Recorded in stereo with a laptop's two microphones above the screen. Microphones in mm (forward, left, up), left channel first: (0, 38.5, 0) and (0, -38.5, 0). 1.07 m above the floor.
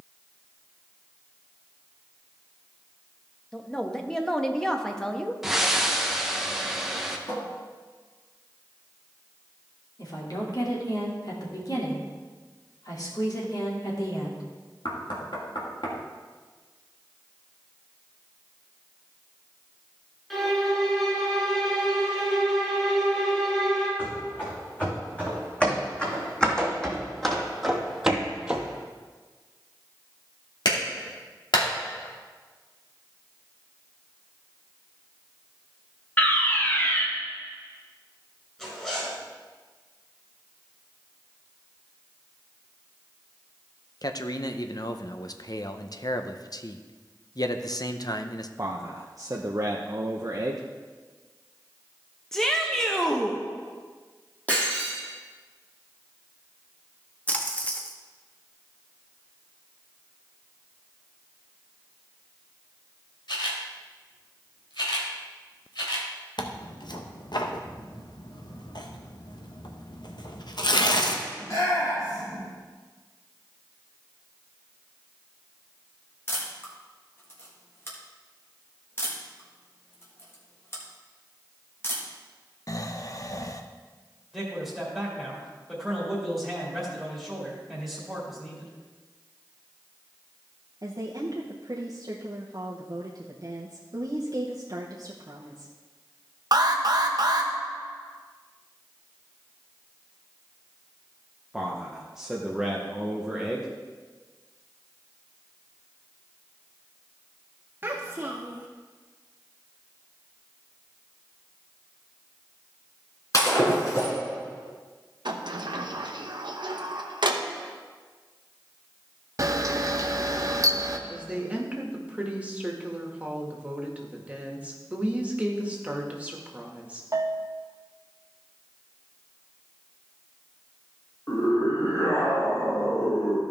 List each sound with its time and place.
3.5 s a woman speaking: 5° left (ahead or behind), 1.1 m
5.4 s breathing: 5° right (ahead or behind), 0.7 m
7.3 s a cupboard door: 55° left (ahead or behind), 1.7 m
10.0 s a woman speaking: 55° left (ahead or behind), 2.5 m
14.8 s knocking: 80° left, 1.6 m
20.3 s a violin: 5° left (ahead or behind), 4.5 m
24.0 s running footsteps: 20° left (ahead or behind), 4 m; by 28.7 s 20° right (ahead or behind), 1.4 m
30.6 s a clap: 75° left (ahead or behind), 2 m
36.2 s a fire alarm: 25° left (ahead or behind), 1.2 m
38.6 s a zipper: 10° left (ahead or behind), 4 m
44.0 s a man speaking: 55° left (ahead or behind), 0.6 m
48.6 s a man speaking: 40° right (ahead or behind), 0.6 m
52.3 s a shout: 5° left (ahead or behind), 0.8 m
54.5 s breaking glass: 20° left (ahead or behind), 4 m
57.3 s a splash: 20° left (ahead or behind), 1.2 m
63.3 s a camera shutter: 75° left (ahead or behind), 2.0 m
66.4 s tearing paper: 70° left (ahead or behind), 0.8 m
71.4 s a shout: 45° left (ahead or behind), 3 m
76.3 s a camera shutter: 35° left (ahead or behind), 1.6 m
82.7 s snoring: 45° left (ahead or behind), 0.6 m
84.3 s a man speaking: centre (ahead or behind), 2 m
90.8 s a woman speaking: 50° right (ahead or behind), 0.9 m
96.5 s an alarm: 55° right (ahead or behind), 0.8 m
101.5 s a man speaking: 5° right (ahead or behind), 0.8 m
107.8 s a child speaking: 30° right (ahead or behind), 0.9 m
113.3 s breaking glass: 45° left (ahead or behind), 3.5 m
115.2 s a sliding door: 75° right (ahead or behind), 0.8 m
119.4 s a camera shutter: 45° right (ahead or behind), 0.6 m
121.1 s a woman speaking: 20° right (ahead or behind), 1.8 m
127.1 s a bell: 45° right (ahead or behind), 0.7 m
131.3 s a scream: 40° left (ahead or behind), 3 m